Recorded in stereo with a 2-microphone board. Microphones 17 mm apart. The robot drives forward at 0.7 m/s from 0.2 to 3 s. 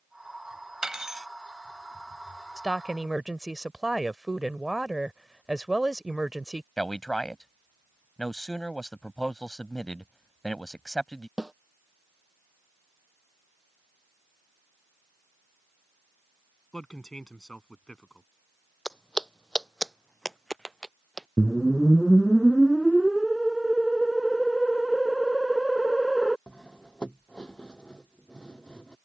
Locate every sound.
0.8 s cutlery clinking: 45° right (ahead or behind); by 1.3 s 35° right (ahead or behind)
2.6 s a woman speaking: 25° right (ahead or behind); by 6.7 s 30° right (ahead or behind)
6.8 s a man speaking: 35° left (ahead or behind)
11.4 s a snare drum: 40° right (ahead or behind)
16.7 s a man speaking: 45° left (ahead or behind)
18.9 s footsteps: 55° left (ahead or behind); by 21.3 s 5° left (ahead or behind)
21.4 s a whoosh: centre (ahead or behind)
26.5 s cutlery clinking: 60° left (ahead or behind)